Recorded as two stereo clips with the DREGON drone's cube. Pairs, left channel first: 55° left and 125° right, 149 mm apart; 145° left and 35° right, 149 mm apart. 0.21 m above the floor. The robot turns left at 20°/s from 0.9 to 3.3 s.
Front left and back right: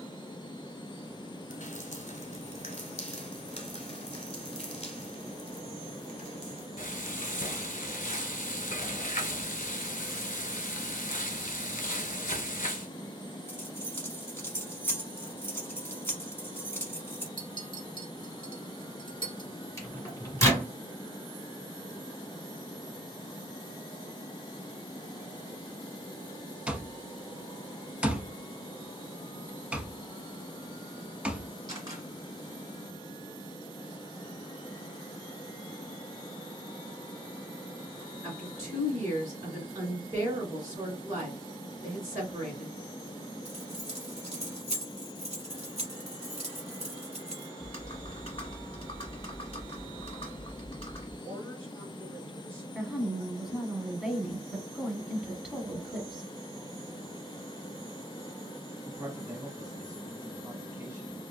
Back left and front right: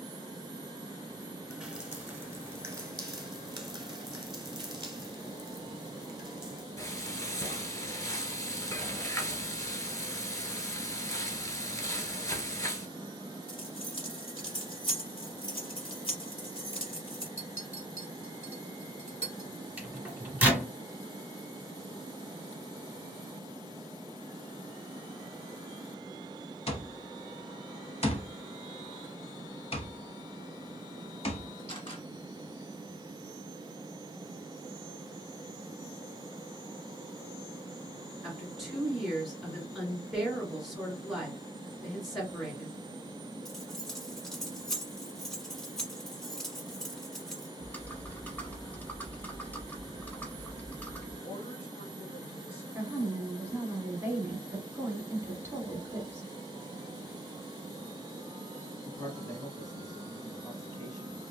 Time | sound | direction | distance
1.5 | dripping | 55° left | 1.0 m
6.8 | frying | 80° left | 0.7 m
13.5 | keys jangling | 120° left | 0.9 m
17.4 | a clink | 175° right | 1.9 m
19.8 | a microwave | 25° left | 1.1 m
26.7 | an alarm clock | 160° left | 0.5 m
31.7 | a camera shutter | 175° right | 2.5 m
38.2 | a woman speaking | 125° right | 1.4 m
43.5 | keys jangling | 130° right | 1.3 m
47.6 | typing on a keyboard | 75° left | 1.2 m
51.2 | a woman speaking | 130° left | 1.9 m
52.8 | a woman speaking | 40° right | 1.0 m
58.9 | a man speaking | 170° right | 1.5 m